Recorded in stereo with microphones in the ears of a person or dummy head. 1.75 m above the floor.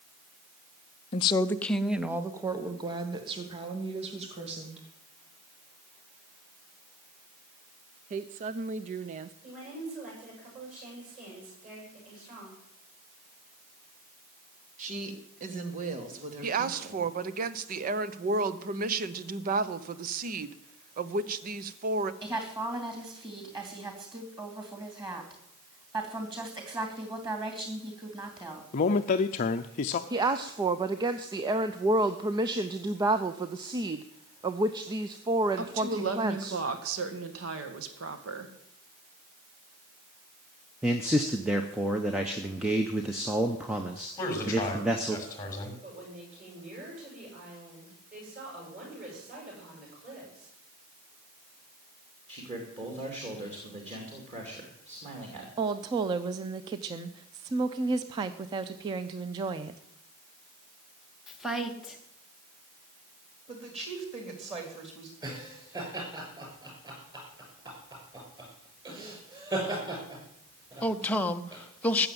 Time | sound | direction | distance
1.1 | a woman speaking | 35° left (ahead or behind) | 0.6 m
8.1 | a woman speaking | 45° right (ahead or behind) | 0.6 m
9.4 | a woman speaking | 35° right (ahead or behind) | 8 m
14.8 | a woman speaking | 45° right (ahead or behind) | 2.5 m
16.4 | a woman speaking | 50° right (ahead or behind) | 1.0 m
22.2 | a woman speaking | 15° right (ahead or behind) | 3 m
28.7 | a man speaking | 45° left (ahead or behind) | 0.6 m
30.1 | a woman speaking | 25° right (ahead or behind) | 0.7 m
35.6 | a woman speaking | 85° right | 1.9 m
40.8 | a man speaking | 5° right (ahead or behind) | 0.7 m
44.2 | a man speaking | 20° left (ahead or behind) | 5.5 m
45.8 | a woman speaking | 40° right (ahead or behind) | 9 m
52.3 | a man speaking | 30° right (ahead or behind) | 2.5 m
55.6 | a woman speaking | 20° right (ahead or behind) | 0.7 m
61.3 | a woman speaking | 5° right (ahead or behind) | 2.5 m
63.5 | a woman speaking | 25° right (ahead or behind) | 3 m
65.2 | laughter | 20° right (ahead or behind) | 6.5 m
70.8 | a man speaking | 10° left (ahead or behind) | 0.9 m